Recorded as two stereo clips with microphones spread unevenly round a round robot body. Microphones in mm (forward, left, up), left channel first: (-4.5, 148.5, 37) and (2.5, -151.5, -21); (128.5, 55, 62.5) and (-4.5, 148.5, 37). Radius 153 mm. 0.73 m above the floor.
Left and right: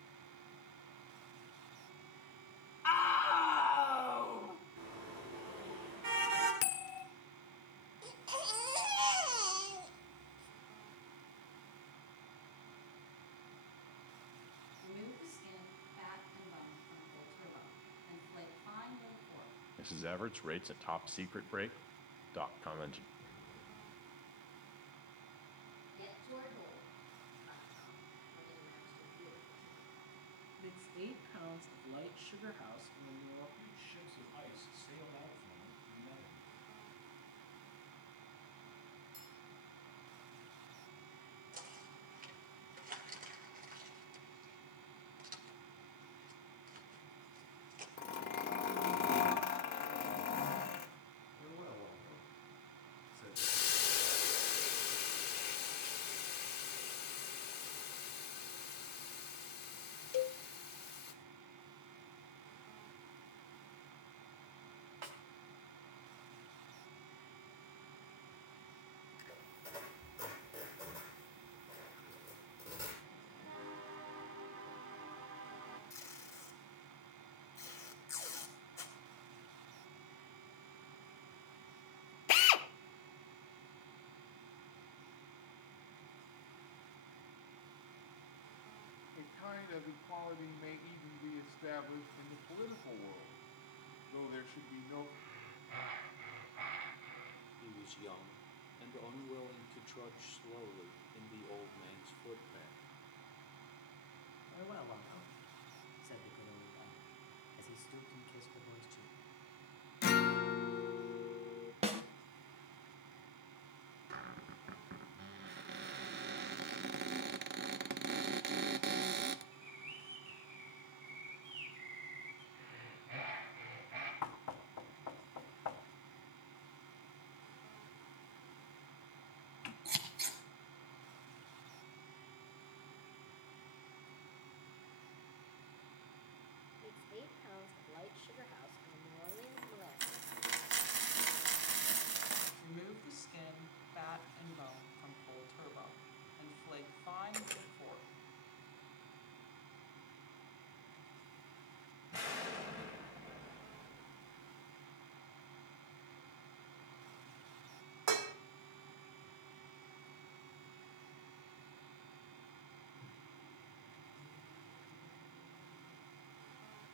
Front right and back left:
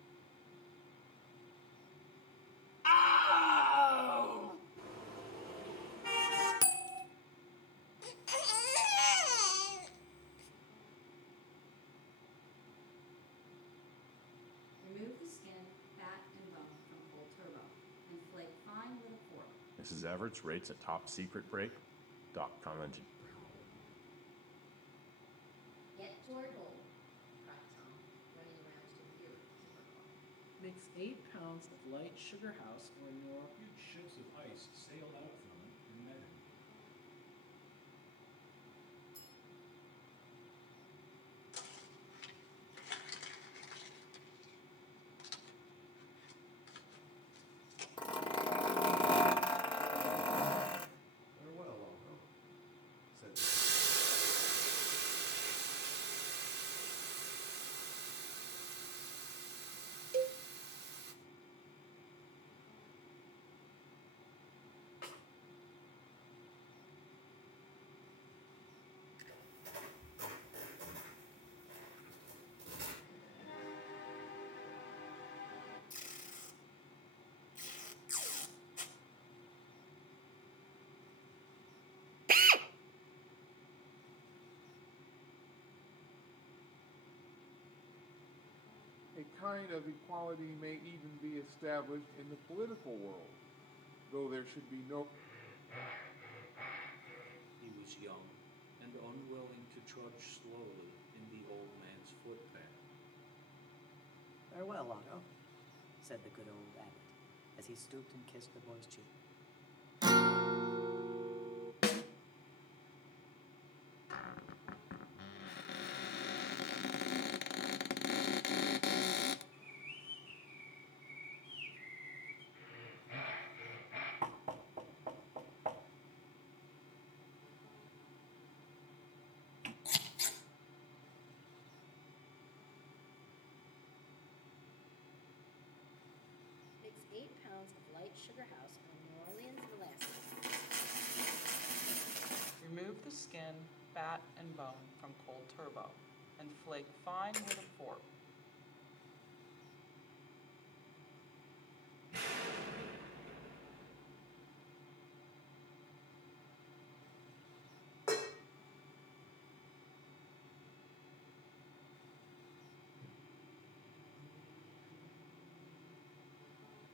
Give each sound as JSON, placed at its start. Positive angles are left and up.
{"t": 2.8, "sound": "a scream", "azimuth_deg": 5, "distance_m": 2.5}
{"t": 4.8, "sound": "a car horn", "azimuth_deg": -110, "distance_m": 4.5}
{"t": 6.6, "sound": "a bell", "azimuth_deg": 80, "distance_m": 1.7}
{"t": 8.0, "sound": "a baby crying", "azimuth_deg": -20, "distance_m": 1.3}
{"t": 14.8, "sound": "a woman speaking", "azimuth_deg": -95, "distance_m": 9.0}
{"t": 19.8, "sound": "a man speaking", "azimuth_deg": -160, "distance_m": 0.7}
{"t": 23.2, "sound": "an explosion", "azimuth_deg": 30, "distance_m": 2.0}
{"t": 25.9, "sound": "a woman speaking", "azimuth_deg": -130, "distance_m": 5.0}
{"t": 30.6, "sound": "a woman speaking", "azimuth_deg": -55, "distance_m": 1.3}
{"t": 33.6, "sound": "a man speaking", "azimuth_deg": -105, "distance_m": 5.0}
{"t": 39.1, "sound": "a bell", "azimuth_deg": -110, "distance_m": 5.5}
{"t": 41.5, "sound": "knocking", "azimuth_deg": -25, "distance_m": 1.7}
{"t": 48.0, "sound": "a zipper", "azimuth_deg": 30, "distance_m": 2.5}
{"t": 51.4, "sound": "a man speaking", "azimuth_deg": -140, "distance_m": 4.0}
{"t": 53.4, "sound": "a hiss", "azimuth_deg": 155, "distance_m": 2.0}
{"t": 60.1, "sound": "a cowbell", "azimuth_deg": 140, "distance_m": 0.8}
{"t": 65.0, "sound": "a snare drum", "azimuth_deg": -90, "distance_m": 2.5}
{"t": 69.2, "sound": "a squeak", "azimuth_deg": -170, "distance_m": 7.5}
{"t": 73.0, "sound": "a bell", "azimuth_deg": -35, "distance_m": 1.7}
{"t": 75.9, "sound": "tape being pulled", "azimuth_deg": 5, "distance_m": 3.0}
{"t": 82.3, "sound": "a drill", "azimuth_deg": 105, "distance_m": 0.7}
{"t": 89.2, "sound": "a man speaking", "azimuth_deg": 70, "distance_m": 1.4}
{"t": 95.1, "sound": "breathing", "azimuth_deg": -120, "distance_m": 1.2}
{"t": 97.6, "sound": "a man speaking", "azimuth_deg": 170, "distance_m": 1.6}
{"t": 104.5, "sound": "a man speaking", "azimuth_deg": 60, "distance_m": 2.0}
{"t": 110.0, "sound": "a guitar", "azimuth_deg": 145, "distance_m": 0.6}
{"t": 111.8, "sound": "a snare drum", "azimuth_deg": -15, "distance_m": 1.3}
{"t": 114.1, "sound": "a cupboard door", "azimuth_deg": -25, "distance_m": 0.5}
{"t": 119.5, "sound": "a bird", "azimuth_deg": -115, "distance_m": 4.0}
{"t": 122.5, "sound": "breathing", "azimuth_deg": -70, "distance_m": 5.0}
{"t": 124.2, "sound": "knocking", "azimuth_deg": 125, "distance_m": 1.1}
{"t": 129.8, "sound": "scissors", "azimuth_deg": -25, "distance_m": 1.9}
{"t": 136.8, "sound": "a woman speaking", "azimuth_deg": 0, "distance_m": 2.5}
{"t": 139.2, "sound": "a dropped coin", "azimuth_deg": -145, "distance_m": 1.1}
{"t": 142.6, "sound": "a woman speaking", "azimuth_deg": 50, "distance_m": 3.0}
{"t": 147.3, "sound": "a camera shutter", "azimuth_deg": -35, "distance_m": 2.0}
{"t": 152.1, "sound": "an explosion", "azimuth_deg": -165, "distance_m": 4.0}
{"t": 158.1, "sound": "dishes clattering", "azimuth_deg": -115, "distance_m": 1.3}
{"t": 163.0, "sound": "a microwave", "azimuth_deg": -150, "distance_m": 3.5}